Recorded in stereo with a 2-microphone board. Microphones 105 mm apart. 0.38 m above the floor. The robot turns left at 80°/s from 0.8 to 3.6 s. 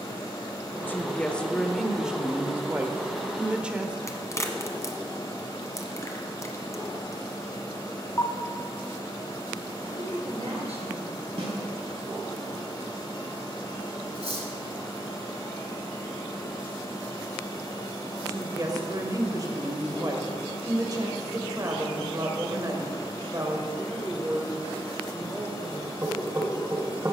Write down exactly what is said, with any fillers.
Two guests were an Englishman and his wife in the chest. Yes, for an Englishman and his wife, in the chance to travel and love overnight.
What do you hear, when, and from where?
0.7 s a woman speaking: 20° left (ahead or behind), 0.8 m; by 4.0 s 10° right (ahead or behind), 0.8 m
4.1 s a crack: 30° left (ahead or behind), 1.1 m
9.8 s a woman speaking: 80° right, 5.5 m
11.4 s a snare drum: 65° right (ahead or behind), 3 m
14.2 s cutlery clinking: 80° right, 2.5 m
18.1 s a woman speaking: 35° right (ahead or behind), 1.8 m
23.8 s a man speaking: 10° right (ahead or behind), 1.3 m
26.0 s knocking: 25° right (ahead or behind), 1.4 m